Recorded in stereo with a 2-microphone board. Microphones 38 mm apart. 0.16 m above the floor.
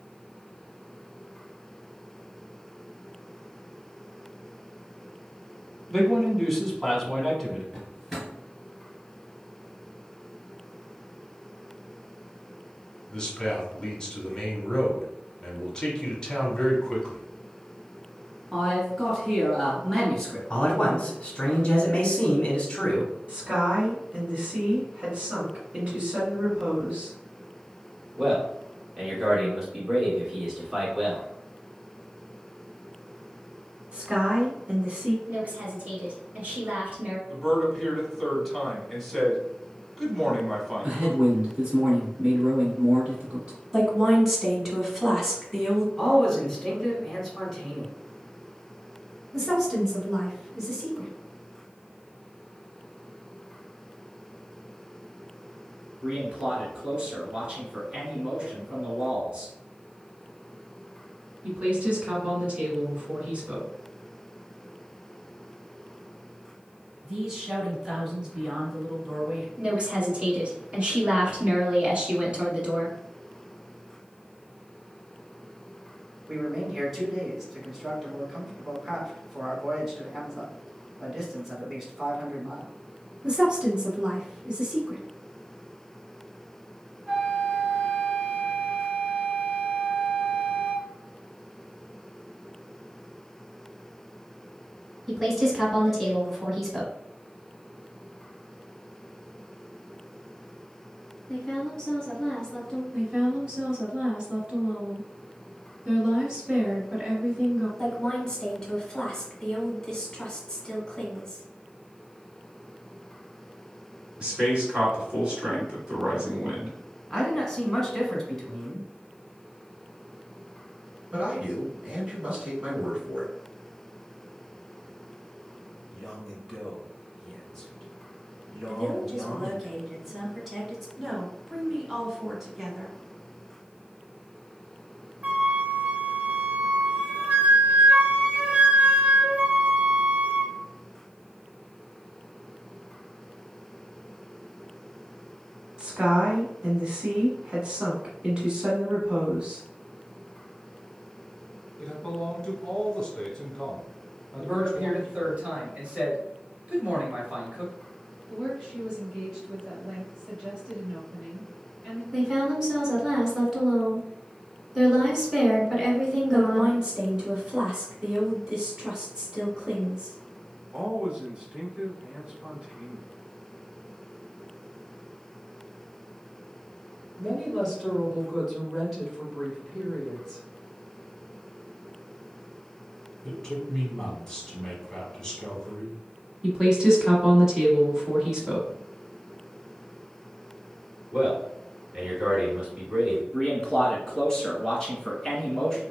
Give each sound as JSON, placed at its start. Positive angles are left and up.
{"t": 5.9, "sound": "a man speaking", "side_deg": 0, "distance_m": 1.0}
{"t": 7.7, "sound": "a drawer", "side_deg": 0, "distance_m": 1.9}
{"t": 13.1, "sound": "a man speaking", "side_deg": 20, "distance_m": 1.0}
{"t": 18.5, "sound": "a man speaking", "side_deg": 0, "distance_m": 2.0}
{"t": 20.5, "sound": "a man speaking", "side_deg": 25, "distance_m": 1.1}
{"t": 23.3, "sound": "a woman speaking", "side_deg": -35, "distance_m": 1.8}
{"t": 28.2, "sound": "a man speaking", "side_deg": -15, "distance_m": 1.3}
{"t": 33.9, "sound": "a woman speaking", "side_deg": -25, "distance_m": 1.2}
{"t": 35.2, "sound": "a woman speaking", "side_deg": -40, "distance_m": 1.6}
{"t": 37.3, "sound": "a man speaking", "side_deg": 0, "distance_m": 1.1}
{"t": 40.8, "sound": "a man speaking", "side_deg": -30, "distance_m": 1.3}
{"t": 43.7, "sound": "a woman speaking", "side_deg": -10, "distance_m": 1.1}
{"t": 46.0, "sound": "a man speaking", "side_deg": 0, "distance_m": 1.5}
{"t": 49.3, "sound": "a woman speaking", "side_deg": -5, "distance_m": 1.4}
{"t": 56.0, "sound": "a man speaking", "side_deg": -25, "distance_m": 1.7}
{"t": 61.4, "sound": "a woman speaking", "side_deg": -40, "distance_m": 1.8}
{"t": 67.0, "sound": "a man speaking", "side_deg": -15, "distance_m": 1.2}
{"t": 69.6, "sound": "a woman speaking", "side_deg": -30, "distance_m": 1.4}
{"t": 76.3, "sound": "a man speaking", "side_deg": -10, "distance_m": 1.3}
{"t": 83.2, "sound": "a woman speaking", "side_deg": -30, "distance_m": 1.2}
{"t": 87.1, "sound": "a flute", "side_deg": -15, "distance_m": 2.0}
{"t": 95.1, "sound": "a woman speaking", "side_deg": 0, "distance_m": 1.2}
{"t": 101.3, "sound": "a woman speaking", "side_deg": 20, "distance_m": 1.6}
{"t": 102.9, "sound": "a woman speaking", "side_deg": -20, "distance_m": 1.2}
{"t": 107.8, "sound": "a woman speaking", "side_deg": 20, "distance_m": 1.1}
{"t": 114.2, "sound": "a man speaking", "side_deg": -30, "distance_m": 1.8}
{"t": 117.1, "sound": "a man speaking", "side_deg": 10, "distance_m": 1.3}
{"t": 121.1, "sound": "a man speaking", "side_deg": -30, "distance_m": 1.9}
{"t": 125.9, "sound": "a man speaking", "side_deg": 5, "distance_m": 1.2}
{"t": 128.7, "sound": "a woman speaking", "side_deg": -5, "distance_m": 1.1}
{"t": 131.0, "sound": "a woman speaking", "side_deg": -10, "distance_m": 1.0}
{"t": 135.2, "sound": "a flute", "side_deg": -45, "distance_m": 0.9}
{"t": 145.8, "sound": "a woman speaking", "side_deg": -25, "distance_m": 1.2}
{"t": 151.8, "sound": "a man speaking", "side_deg": 20, "distance_m": 1.1}
{"t": 154.4, "sound": "a man speaking", "side_deg": -35, "distance_m": 1.7}
{"t": 158.3, "sound": "a woman speaking", "side_deg": -15, "distance_m": 1.8}
{"t": 162.1, "sound": "a woman speaking", "side_deg": -10, "distance_m": 1.5}
{"t": 166.3, "sound": "a woman speaking", "side_deg": -25, "distance_m": 1.4}
{"t": 170.7, "sound": "a man speaking", "side_deg": -30, "distance_m": 1.2}
{"t": 177.2, "sound": "a woman speaking", "side_deg": 0, "distance_m": 1.5}
{"t": 183.2, "sound": "a man speaking", "side_deg": 5, "distance_m": 2.0}
{"t": 186.4, "sound": "a woman speaking", "side_deg": -20, "distance_m": 1.1}
{"t": 191.1, "sound": "a man speaking", "side_deg": -25, "distance_m": 1.9}
{"t": 193.3, "sound": "a man speaking", "side_deg": 10, "distance_m": 1.9}